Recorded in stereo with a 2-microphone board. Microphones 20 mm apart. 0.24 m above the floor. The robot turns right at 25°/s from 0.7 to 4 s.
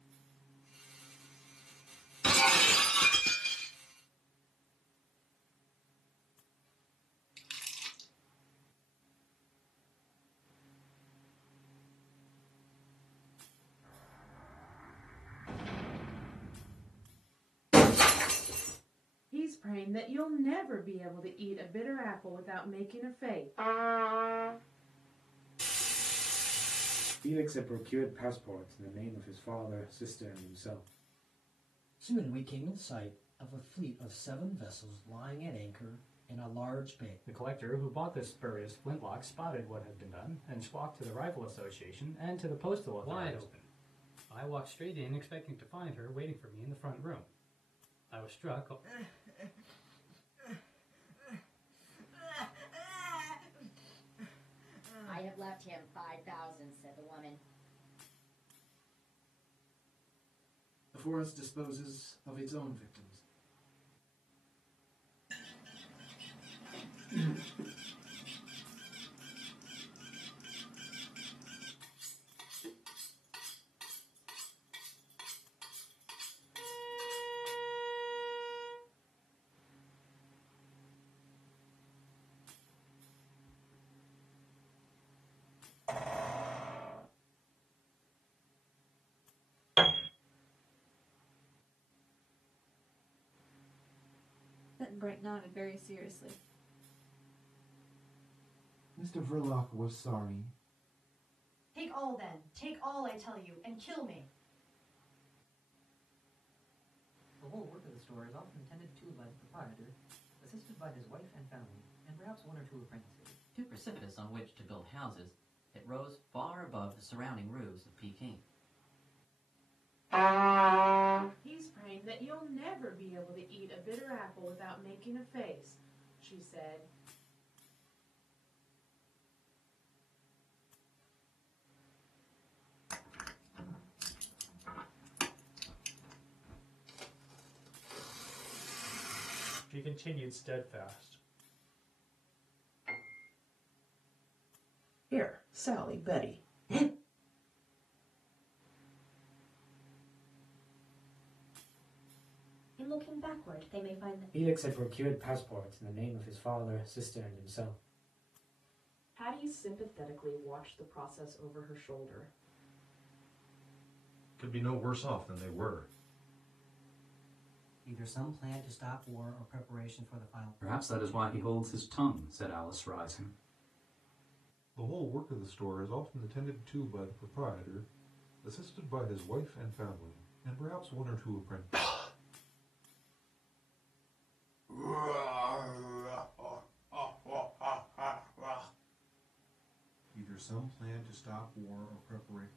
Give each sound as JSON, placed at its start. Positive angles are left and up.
{"t": 2.2, "sound": "breaking glass", "azimuth_deg": 55, "distance_m": 0.6}
{"t": 7.4, "sound": "crumpling", "side_deg": 10, "distance_m": 1.4}
{"t": 13.8, "sound": "an explosion", "side_deg": 30, "distance_m": 0.9}
{"t": 17.7, "sound": "breaking glass", "side_deg": 75, "distance_m": 2.5}
{"t": 19.3, "sound": "a woman speaking", "side_deg": -40, "distance_m": 1.2}
{"t": 23.6, "sound": "a trumpet", "side_deg": 80, "distance_m": 2.0}
{"t": 25.6, "sound": "frying", "side_deg": 45, "distance_m": 1.9}
{"t": 27.2, "sound": "a man speaking", "side_deg": 60, "distance_m": 3.0}
{"t": 32.0, "sound": "a man speaking", "side_deg": 75, "distance_m": 3.0}
{"t": 37.3, "sound": "a man speaking", "side_deg": 30, "distance_m": 1.5}
{"t": 43.0, "sound": "a man speaking", "side_deg": 35, "distance_m": 1.3}
{"t": 48.8, "sound": "crying", "side_deg": -45, "distance_m": 0.8}
{"t": 55.1, "sound": "a woman speaking", "side_deg": 50, "distance_m": 2.5}
{"t": 60.9, "sound": "a man speaking", "side_deg": 65, "distance_m": 2.5}
{"t": 65.3, "sound": "a bird", "side_deg": -80, "distance_m": 0.7}
{"t": 71.8, "sound": "cutlery clinking", "side_deg": -40, "distance_m": 0.9}
{"t": 76.5, "sound": "a violin", "side_deg": 40, "distance_m": 0.6}
{"t": 83.5, "sound": "a squeak", "side_deg": 80, "distance_m": 1.9}
{"t": 89.8, "sound": "a piano", "side_deg": -10, "distance_m": 1.0}
{"t": 94.8, "sound": "a woman speaking", "side_deg": 20, "distance_m": 1.0}
{"t": 99.0, "sound": "a man speaking", "side_deg": 50, "distance_m": 2.0}
{"t": 101.8, "sound": "a woman speaking", "side_deg": -30, "distance_m": 2.0}
{"t": 107.4, "sound": "a man speaking", "side_deg": 40, "distance_m": 1.6}
{"t": 113.5, "sound": "a man speaking", "side_deg": 15, "distance_m": 1.0}
{"t": 120.1, "sound": "a trumpet", "side_deg": -15, "distance_m": 1.3}
{"t": 121.4, "sound": "a woman speaking", "side_deg": 45, "distance_m": 1.8}
{"t": 132.9, "sound": "crushing", "side_deg": 70, "distance_m": 0.5}
{"t": 136.9, "sound": "tearing paper", "side_deg": 0, "distance_m": 0.9}
{"t": 139.7, "sound": "a man speaking", "side_deg": 25, "distance_m": 1.1}
{"t": 142.9, "sound": "a piano", "side_deg": -5, "distance_m": 1.2}
{"t": 145.1, "sound": "a woman speaking", "side_deg": 10, "distance_m": 1.1}
{"t": 146.7, "sound": "breathing", "side_deg": 15, "distance_m": 1.0}
{"t": 152.8, "sound": "a woman speaking", "side_deg": 65, "distance_m": 3.0}
{"t": 154.3, "sound": "a man speaking", "side_deg": -15, "distance_m": 1.6}
{"t": 159.2, "sound": "a woman speaking", "side_deg": 65, "distance_m": 3.0}
{"t": 164.4, "sound": "a man speaking", "side_deg": 60, "distance_m": 2.5}
{"t": 167.8, "sound": "a man speaking", "side_deg": 5, "distance_m": 1.6}
{"t": 170.6, "sound": "a man speaking", "side_deg": -45, "distance_m": 1.7}
{"t": 174.8, "sound": "a man speaking", "side_deg": 20, "distance_m": 1.4}
{"t": 181.7, "sound": "breathing", "side_deg": 65, "distance_m": 3.0}
{"t": 184.7, "sound": "laughter", "side_deg": -25, "distance_m": 1.2}
{"t": 190.1, "sound": "a man speaking", "side_deg": 0, "distance_m": 1.6}